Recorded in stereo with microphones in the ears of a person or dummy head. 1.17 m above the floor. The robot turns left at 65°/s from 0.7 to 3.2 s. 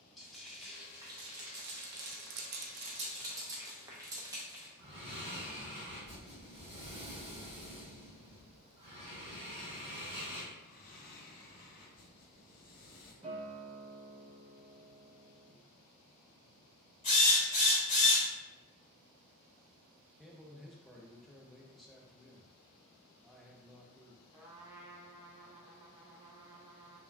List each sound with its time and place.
0.2 s frying: centre (ahead or behind), 0.5 m; by 4.7 s 15° right (ahead or behind), 0.5 m
4.8 s breathing: 20° right (ahead or behind), 1.3 m
10.5 s breathing: 45° left (ahead or behind), 0.6 m
13.2 s a guitar: 15° right (ahead or behind), 0.5 m
17.0 s a drill: 40° left (ahead or behind), 1.3 m
20.2 s a man speaking: 5° left (ahead or behind), 0.5 m
24.3 s a trumpet: 10° right (ahead or behind), 0.7 m